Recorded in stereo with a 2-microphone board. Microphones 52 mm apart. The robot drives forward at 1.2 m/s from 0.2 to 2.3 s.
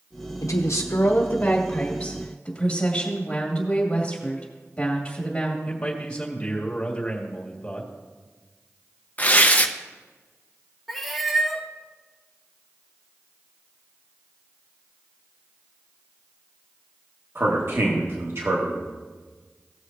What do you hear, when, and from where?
0.4 s a woman speaking: 80° left, 0.5 m; by 5.5 s 15° left (ahead or behind), 2.5 m
5.7 s a man speaking: 15° left (ahead or behind), 2.0 m
9.2 s tearing paper: 30° left (ahead or behind), 0.6 m
10.9 s a cat meowing: centre (ahead or behind), 1.0 m
17.4 s a man speaking: 50° right (ahead or behind), 1.7 m